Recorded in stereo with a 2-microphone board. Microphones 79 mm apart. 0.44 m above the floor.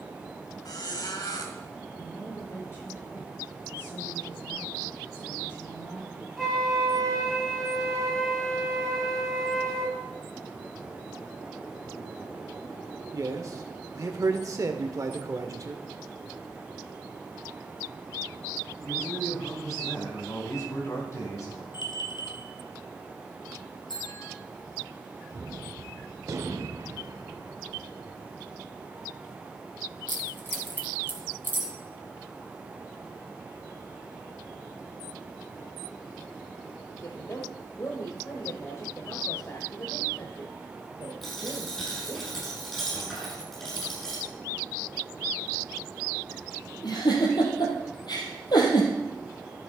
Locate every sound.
0.7 s a squeak: 55° left (ahead or behind), 1.7 m
2.0 s a woman speaking: 30° left (ahead or behind), 6 m
6.4 s a flute: centre (ahead or behind), 3 m
13.1 s a man speaking: 40° right (ahead or behind), 0.9 m
18.9 s a man speaking: 40° left (ahead or behind), 3.5 m
21.7 s a bell: 70° left (ahead or behind), 1.7 m
23.9 s a bell: 75° left (ahead or behind), 5.5 m
25.3 s a gunshot: 40° right (ahead or behind), 0.8 m
30.1 s keys jangling: 25° left (ahead or behind), 2.5 m
37.0 s a woman speaking: 40° left (ahead or behind), 1.4 m
41.2 s a dropped coin: 5° left (ahead or behind), 6.5 m
46.8 s a giggle: 65° left (ahead or behind), 3 m